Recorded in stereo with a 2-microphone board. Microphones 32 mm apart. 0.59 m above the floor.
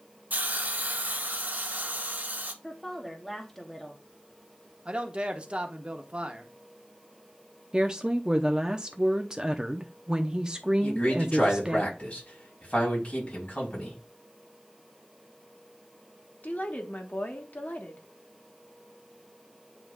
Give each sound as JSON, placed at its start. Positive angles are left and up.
{"t": 0.3, "sound": "a hiss", "side_deg": -60, "distance_m": 0.8}
{"t": 2.6, "sound": "a woman speaking", "side_deg": 5, "distance_m": 1.0}
{"t": 4.8, "sound": "a man speaking", "side_deg": -35, "distance_m": 1.0}
{"t": 7.7, "sound": "a woman speaking", "side_deg": -25, "distance_m": 0.7}
{"t": 10.8, "sound": "a man speaking", "side_deg": 35, "distance_m": 5.0}
{"t": 16.4, "sound": "a woman speaking", "side_deg": 50, "distance_m": 1.4}